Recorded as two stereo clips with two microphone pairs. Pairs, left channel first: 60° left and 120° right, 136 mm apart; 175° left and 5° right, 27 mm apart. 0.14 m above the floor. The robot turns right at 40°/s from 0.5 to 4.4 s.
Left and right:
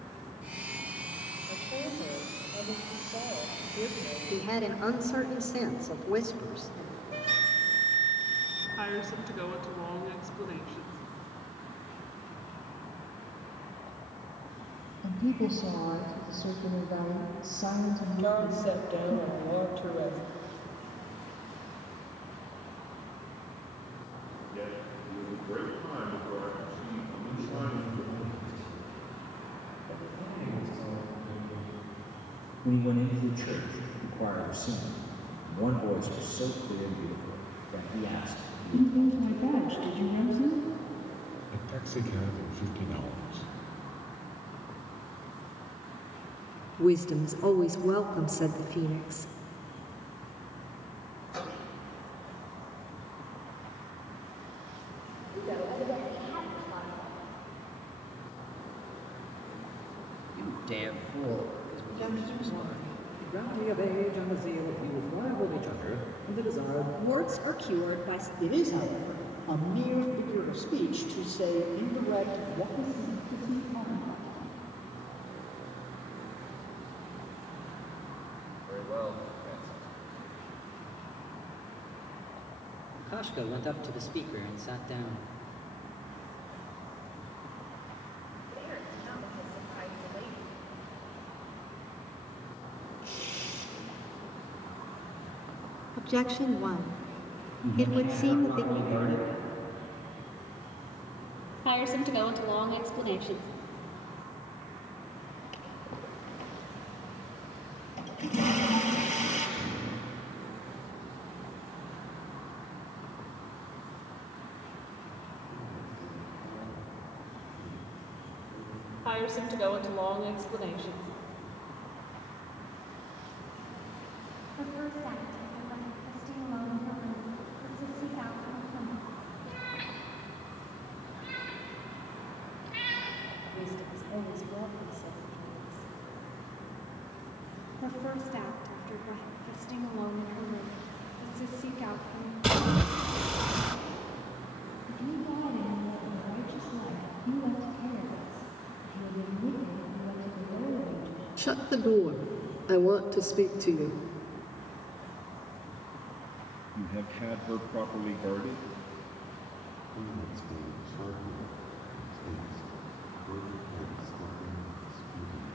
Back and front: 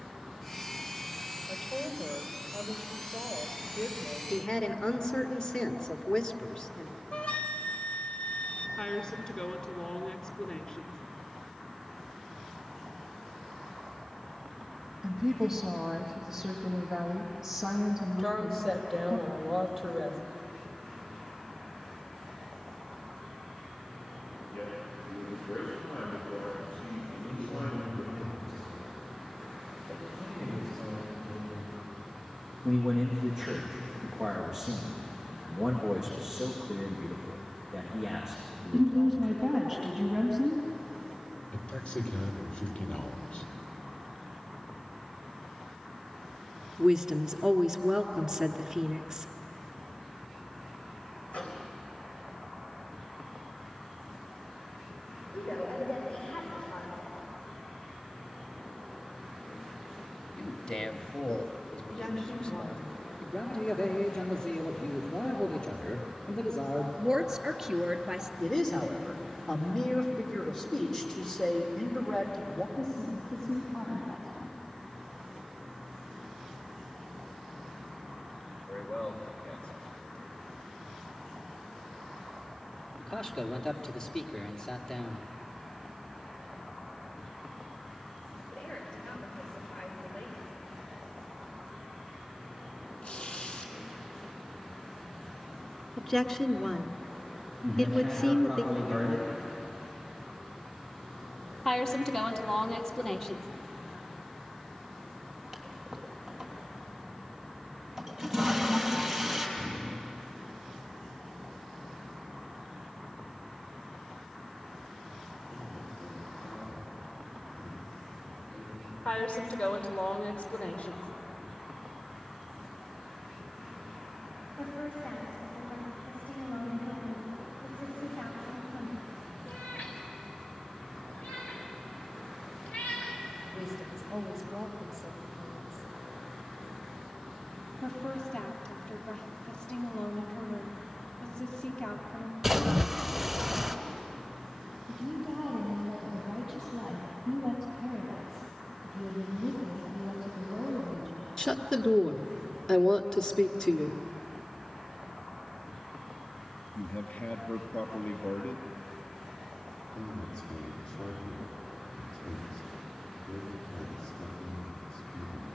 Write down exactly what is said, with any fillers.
I told her I was resolved to give no. He had an uncertain sense of whispers and tiresome to go into long explanations. And people saw right through the circular valley, silent and John sat down on a log to rest. Yet it was a great time before I could see a new shining river. When he went into the church, the choir was singing. One voice was so clear and beautiful that he asked, "Who owns my badge? Did you rent some?" A taxi cab and fifty dollars. Wisdom's always welcome, said the phoenix. You damn fool, was Wisdom's response. The gravity of age and the zeal of youth rivaled each other, and the desire... Warts are cured by... It is, however, a mere figure of speech to say indirect what the sympathy on. Very well, Cassie's irritated. Lukashka went up to the speaker and sat down. Bear did not want to surprise the lady. Objection one. It would seem that the... Tiresome to go into long explanations. Tiresome to go into long explanations. Her first act after running Christy Malone Pilgrim was to seek out Paul Plymouth. Wisdom is always welcome, said the phoenix. Her first act after breakfasting alone in her room was to seek out Paul. If you died and had led a righteous life, you went to paradise. If you had been wicked, you went to the lower region. Shut the door. I want to speak to you. You have had her properly guarded? Silence falls sharply. He takes. Her lights nothing speaking.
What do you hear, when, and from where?
1.5 s a woman speaking: 25° left, 3 m; by 4.2 s 130° left, 3 m
4.3 s a woman speaking: 135° left, 1.6 m; by 7.0 s 140° left, 1.6 m
7.1 s a flute: 155° right, 0.7 m
8.8 s a woman speaking: 150° left, 1.1 m
15.0 s a woman speaking: 65° left, 6 m
18.2 s a woman speaking: 85° left, 4 m
24.5 s a man speaking: 160° left, 8 m
27.2 s a man speaking: 90° left, 9 m
32.6 s a man speaking: 65° left, 7.5 m
38.7 s a woman speaking: 70° left, 2.5 m
41.5 s a man speaking: 135° left, 3.5 m
46.8 s a woman speaking: 25° left, 1.3 m
51.3 s a microwave: 145° left, 4.5 m
55.3 s a woman speaking: 135° left, 7.5 m
60.4 s a man speaking: 160° left, 1.6 m
61.8 s a woman speaking: 105° left, 8 m
63.2 s a man speaking: 125° left, 2.0 m
67.0 s a woman speaking: 55° left, 2 m
68.4 s a man speaking: 100° left, 4.5 m
72.8 s a woman speaking: 105° left, 5 m
78.7 s a man speaking: 135° left, 6 m
83.0 s a man speaking: 120° left, 2.5 m
88.5 s a woman speaking: 135° left, 9 m
93.0 s tearing paper: 130° left, 2.5 m
96.0 s a woman speaking: 140° left, 1.1 m
97.6 s a man speaking: 70° left, 5 m
101.7 s a woman speaking: 105° left, 2.5 m
105.5 s a toilet flushing: 70° left, 2.5 m
109.6 s an explosion: 155° left, 4.5 m
115.5 s a man speaking: 105° left, 8 m
119.0 s a woman speaking: 140° left, 4 m
124.6 s a woman speaking: 145° left, 8 m
129.5 s a cat meowing: 145° left, 5 m
133.5 s a woman speaking: 80° left, 2.5 m
137.8 s a woman speaking: 125° left, 2.5 m
142.4 s a splash: 55° right, 1.0 m
144.9 s a woman speaking: 75° left, 4 m
151.4 s a woman speaking: 115° left, 1.4 m
156.8 s a man speaking: 170° left, 2.5 m
159.9 s a man speaking: 110° left, 6 m